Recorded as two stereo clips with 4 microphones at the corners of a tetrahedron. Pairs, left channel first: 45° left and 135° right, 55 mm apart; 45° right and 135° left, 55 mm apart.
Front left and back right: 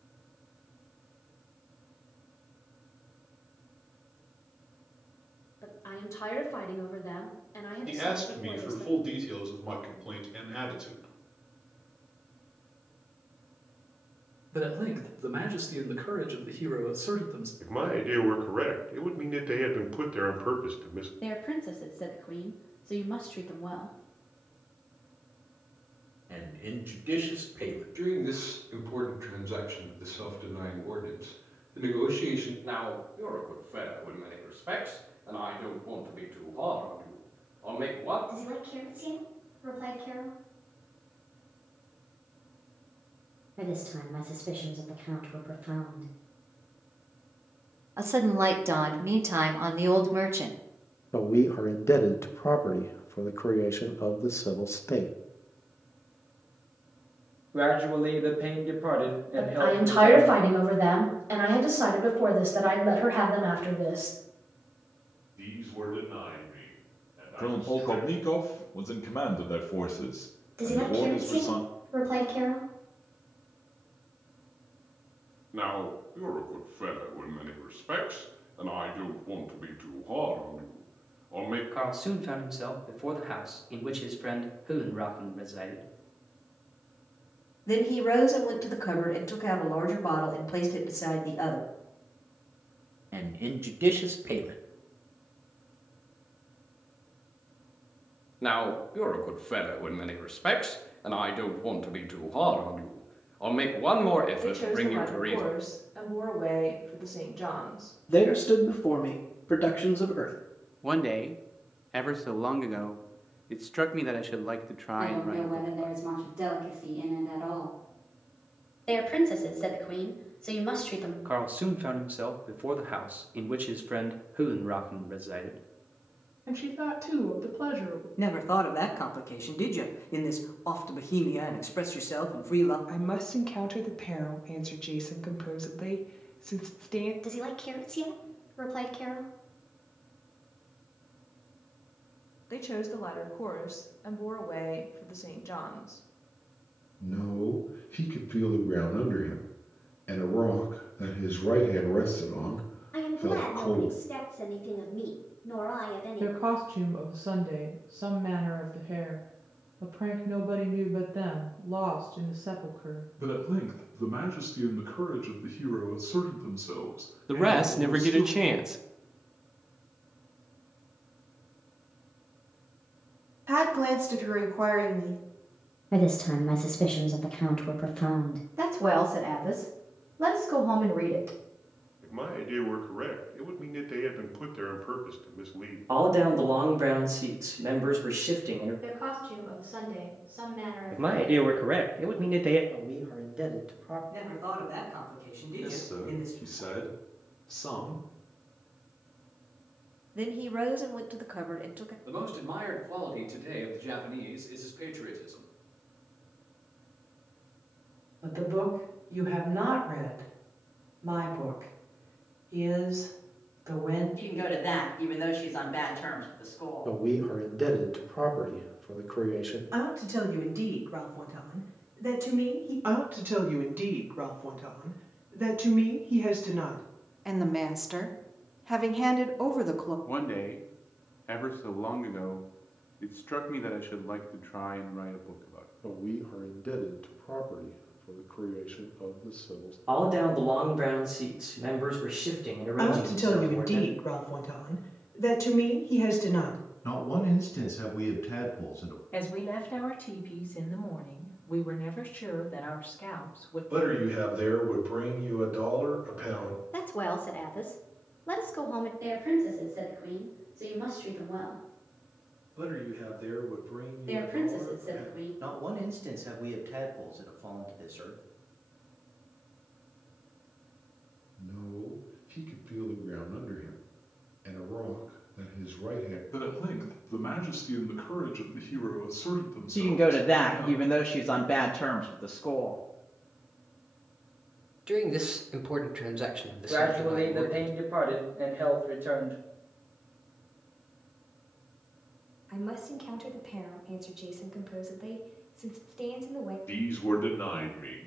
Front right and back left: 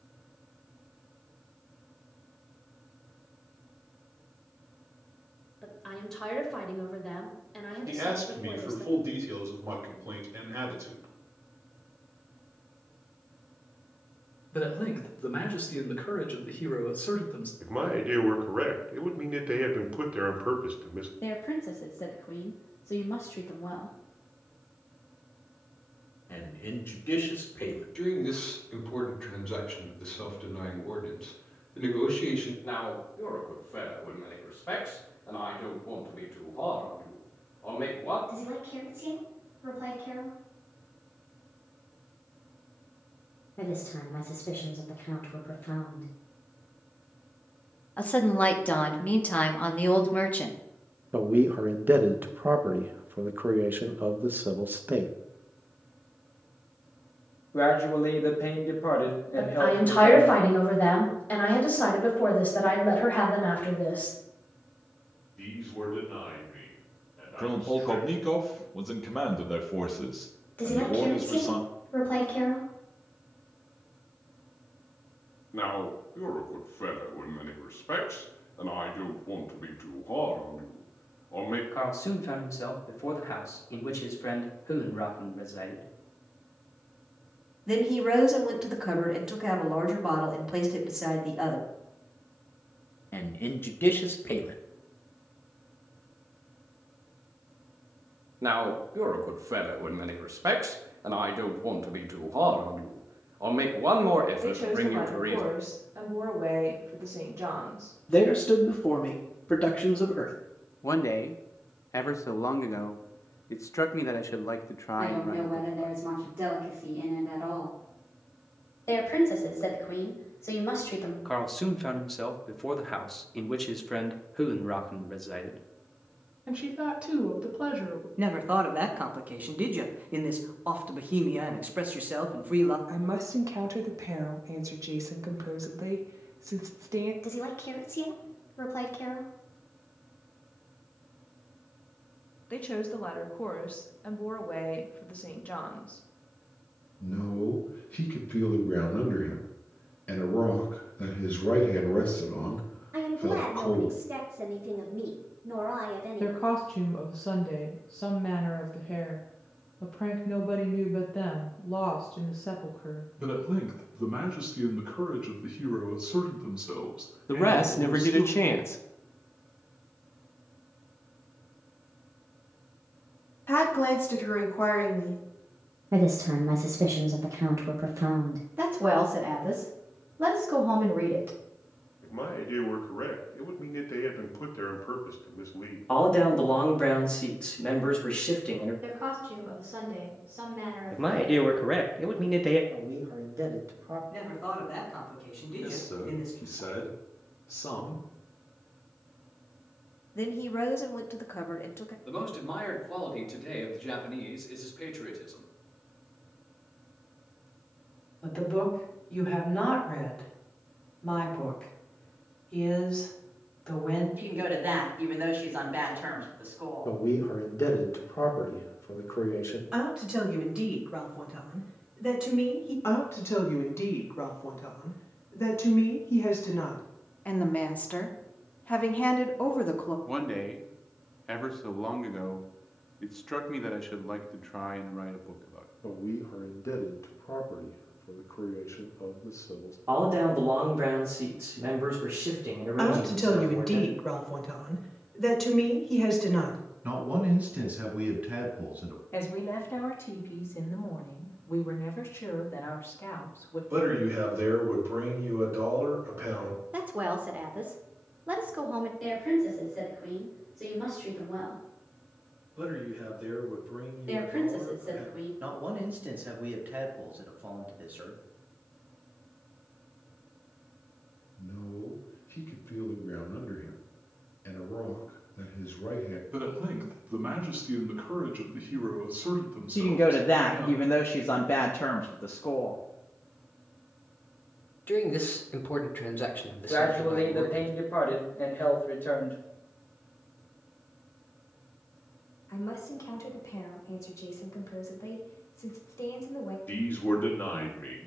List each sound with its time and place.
5.6 s a woman speaking: 35° left, 1.6 m
7.8 s a man speaking: 150° left, 2 m
14.5 s a man speaking: 100° right, 1.4 m
17.6 s a man speaking: straight behind, 0.8 m
21.2 s a woman speaking: 20° right, 0.7 m
26.3 s a man speaking: 90° right, 1.7 m
27.9 s a man speaking: 125° right, 3 m
32.6 s a man speaking: 110° right, 1.8 m
38.3 s a woman speaking: straight behind, 3.5 m
43.6 s a woman speaking: 85° right, 1.2 m
48.0 s a woman speaking: 105° right, 0.8 m
51.1 s a man speaking: 80° left, 0.6 m
57.5 s a man speaking: 75° right, 1.4 m
59.4 s a woman speaking: 110° right, 2.5 m
65.4 s a man speaking: 130° right, 2.5 m
67.4 s a man speaking: 45° left, 0.7 m
70.6 s a woman speaking: 105° right, 2 m
75.5 s a man speaking: 75° right, 1.3 m
81.7 s a man speaking: 50° right, 1.4 m
87.7 s a woman speaking: 55° left, 1.6 m
93.1 s a man speaking: 90° right, 0.7 m
98.4 s a man speaking: 125° left, 0.8 m
104.4 s a woman speaking: 140° left, 1.3 m
108.1 s a man speaking: 5° left, 0.7 m
110.8 s a man speaking: 45° right, 0.5 m
115.0 s a woman speaking: 170° right, 2 m
118.9 s a woman speaking: 30° right, 2.0 m
121.2 s a man speaking: 125° right, 0.7 m
126.5 s a woman speaking: 160° right, 1.5 m
128.2 s a man speaking: 75° left, 0.8 m
132.9 s a woman speaking: 125° left, 0.9 m
137.2 s a woman speaking: 30° right, 1.1 m
142.5 s a woman speaking: 15° left, 1.0 m
147.0 s a man speaking: 5° left, 1.4 m
152.9 s a woman speaking: 100° left, 1.8 m
156.2 s a woman speaking: 125° right, 0.7 m
163.2 s a man speaking: 155° right, 3 m
167.3 s a man speaking: 55° right, 0.6 m
173.5 s a woman speaking: 90° right, 1.3 m
175.9 s a woman speaking: 120° left, 0.6 m
178.6 s a woman speaking: 175° right, 1.4 m
182.0 s a man speaking: 55° right, 1.1 m
185.9 s a man speaking: 115° right, 1.4 m
188.8 s a woman speaking: 175° left, 1.6 m
190.9 s a man speaking: 130° right, 0.5 m
192.7 s a man speaking: 155° left, 1.2 m
194.1 s a man speaking: 140° right, 2.5 m
195.6 s a man speaking: 30° right, 1.1 m
200.2 s a woman speaking: 75° right, 0.8 m
202.1 s a man speaking: 130° right, 1.6 m
208.2 s a woman speaking: 125° right, 3 m
214.2 s a woman speaking: 85° left, 2.5 m
216.8 s a man speaking: 45° right, 1.2 m
219.7 s a woman speaking: 155° right, 3 m
222.8 s a woman speaking: 85° right, 1.2 m
227.2 s a woman speaking: 55° right, 0.7 m
230.1 s a man speaking: 30° left, 0.6 m
235.8 s a man speaking: 20° right, 0.9 m
239.9 s a man speaking: 165° left, 1.1 m
242.8 s a woman speaking: 40° left, 1.9 m
246.8 s a man speaking: 80° left, 3 m
249.1 s a woman speaking: 5° right, 1.3 m
253.7 s a man speaking: 175° left, 2 m
256.7 s a woman speaking: 90° left, 0.9 m
259.0 s a woman speaking: 140° right, 3 m
262.6 s a man speaking: 160° right, 2.5 m
264.1 s a woman speaking: 170° right, 3 m
265.4 s a man speaking: 170° right, 1.5 m
271.4 s a man speaking: 80° right, 1.8 m
276.3 s a man speaking: 75° left, 1.3 m
279.8 s a woman speaking: 20° right, 0.6 m
284.9 s a man speaking: 70° right, 0.9 m
286.7 s a man speaking: 90° right, 1.6 m
292.5 s a woman speaking: 50° right, 1.7 m
296.7 s a man speaking: 5° left, 1.7 m